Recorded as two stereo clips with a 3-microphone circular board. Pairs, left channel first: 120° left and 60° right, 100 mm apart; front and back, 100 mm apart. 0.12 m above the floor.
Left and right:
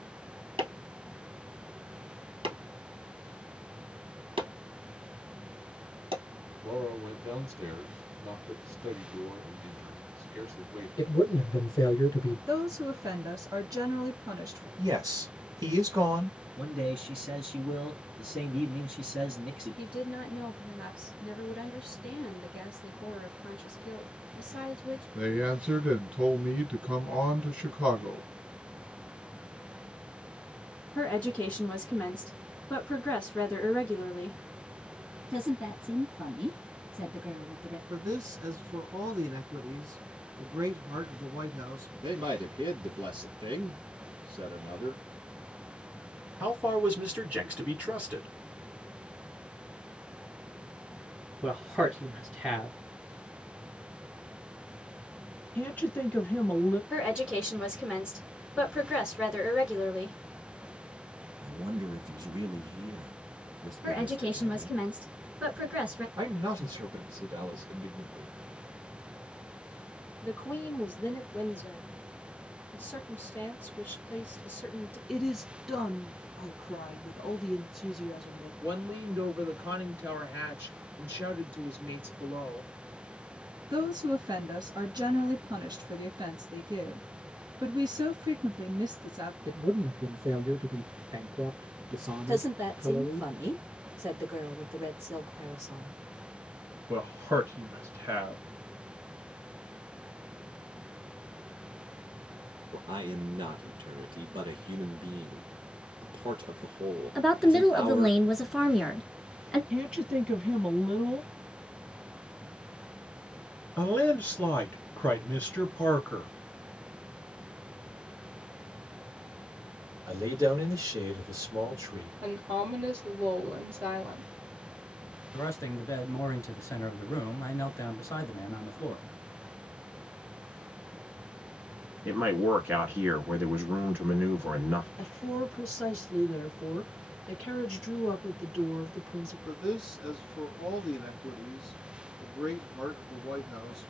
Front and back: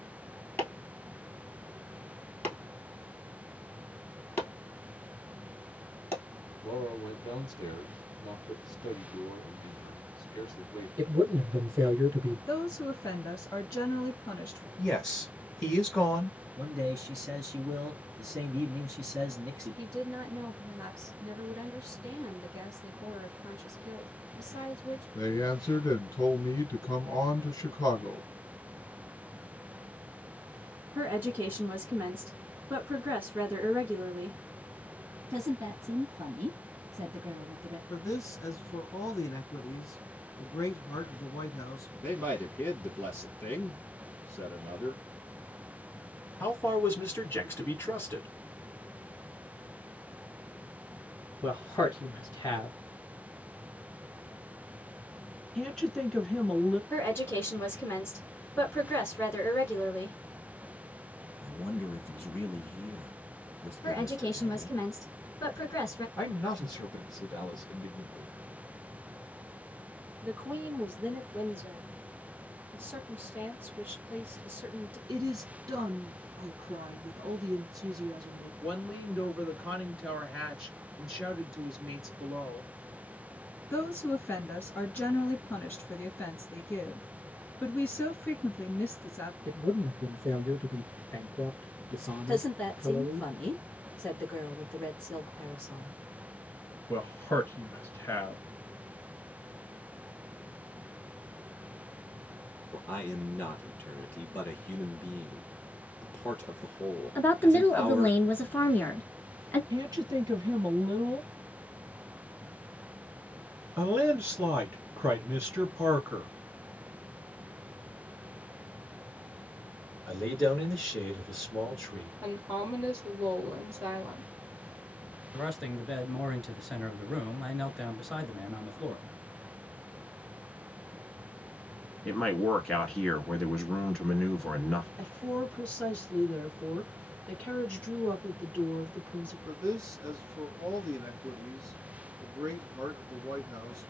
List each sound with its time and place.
0.6 s chopping: 70° right, 1.5 m
6.6 s a man speaking: 5° left, 1.3 m
11.0 s a man speaking: 130° left, 1.3 m
12.5 s a woman speaking: 35° right, 1.4 m
14.8 s a man speaking: 80° right, 1.7 m
16.6 s a man speaking: 135° right, 2.5 m
19.8 s a woman speaking: 135° right, 1.9 m
25.1 s a man speaking: 15° left, 1.5 m
30.9 s a woman speaking: 175° left, 1.1 m
35.3 s a woman speaking: 135° right, 2.5 m
37.9 s a man speaking: 35° right, 1.4 m
42.0 s a man speaking: 75° right, 1.9 m
46.4 s a man speaking: 10° right, 1.5 m
51.4 s a man speaking: 30° left, 1.7 m
55.5 s a woman speaking: 80° left, 1.1 m
56.9 s a woman speaking: 10° left, 1.6 m
61.4 s a man speaking: 55° right, 1.4 m
63.8 s a woman speaking: 10° left, 1.7 m
66.2 s a man speaking: 80° right, 1.4 m
70.2 s a woman speaking: 150° left, 1.1 m
75.1 s a woman speaking: 145° right, 1.7 m
78.6 s a woman speaking: 95° right, 1.7 m
83.7 s a woman speaking: 65° right, 1.9 m
89.5 s a man speaking: 65° right, 1.5 m
92.3 s a woman speaking: 70° right, 1.8 m
96.9 s a man speaking: 40° right, 1.5 m
102.7 s a man speaking: 70° right, 1.8 m
107.2 s a woman speaking: 30° left, 1.1 m
109.7 s a woman speaking: 135° right, 1.9 m
113.8 s a man speaking: 165° left, 1.5 m
120.1 s a man speaking: 85° right, 1.8 m
122.2 s a woman speaking: 120° right, 1.8 m
125.3 s a man speaking: 90° left, 1.2 m
132.1 s a man speaking: 75° right, 1.2 m
135.0 s a woman speaking: 55° left, 1.5 m
139.4 s a man speaking: 140° right, 2 m